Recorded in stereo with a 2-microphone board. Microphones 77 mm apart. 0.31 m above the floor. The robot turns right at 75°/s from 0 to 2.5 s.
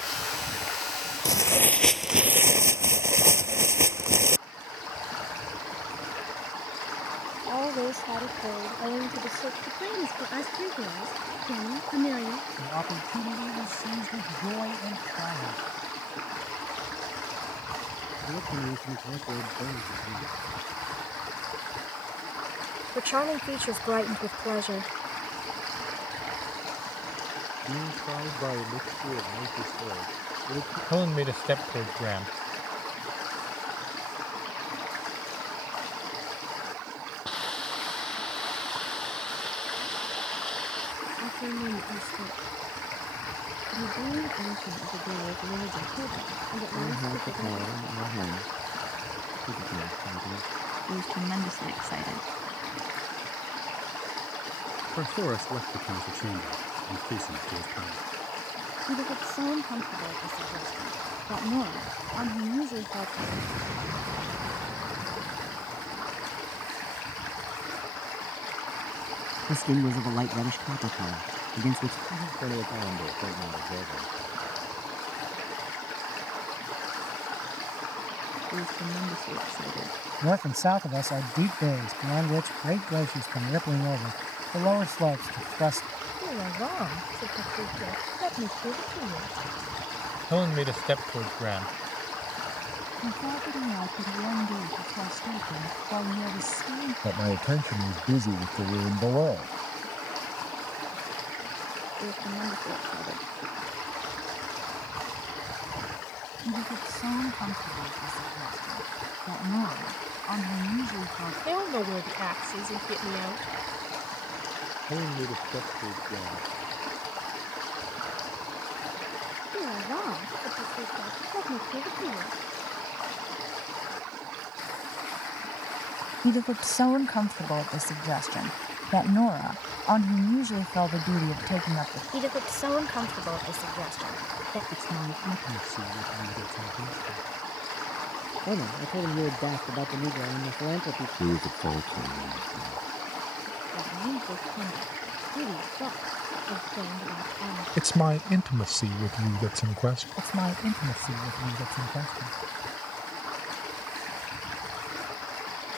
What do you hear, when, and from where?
1.2 s tearing paper: 125° left; by 4.4 s 145° right
7.5 s a woman speaking: 55° right (ahead or behind)
9.7 s a woman speaking: 10° left (ahead or behind)
12.6 s a man speaking: 35° left (ahead or behind)
18.2 s a man speaking: 65° left (ahead or behind)
22.9 s a woman speaking: 25° right (ahead or behind)
27.7 s a man speaking: 10° right (ahead or behind)
30.9 s a man speaking: 20° right (ahead or behind)
37.2 s a hiss: 10° left (ahead or behind)
41.2 s a woman speaking: 30° right (ahead or behind)
43.7 s a woman speaking: 60° left (ahead or behind)
46.7 s a man speaking: 10° left (ahead or behind)
50.9 s a woman speaking: 10° right (ahead or behind)
54.9 s a man speaking: 30° left (ahead or behind)
58.9 s a woman speaking: 40° right (ahead or behind)
63.2 s an explosion: 30° right (ahead or behind)
69.5 s a man speaking: 35° right (ahead or behind)
72.1 s a man speaking: 60° right (ahead or behind)
78.5 s a woman speaking: 35° right (ahead or behind)
80.2 s a man speaking: 45° right (ahead or behind)
86.2 s a woman speaking: centre (ahead or behind)
90.3 s a man speaking: 10° right (ahead or behind)
93.0 s a woman speaking: 65° left (ahead or behind)
97.0 s a man speaking: 45° right (ahead or behind)
102.0 s a woman speaking: 85° right
106.5 s a woman speaking: 55° left (ahead or behind)
111.5 s a woman speaking: 30° right (ahead or behind)
114.9 s a man speaking: 65° left (ahead or behind)
119.5 s a woman speaking: 25° right (ahead or behind)
126.2 s a woman speaking: 55° left (ahead or behind)
132.1 s a woman speaking: 5° right (ahead or behind)
134.7 s a man speaking: 35° right (ahead or behind)
138.5 s a man speaking: 60° left (ahead or behind)
141.2 s a man speaking: 65° left (ahead or behind)
143.7 s a woman speaking: 10° right (ahead or behind)
147.8 s a man speaking: 5° right (ahead or behind)
150.2 s a man speaking: 30° left (ahead or behind)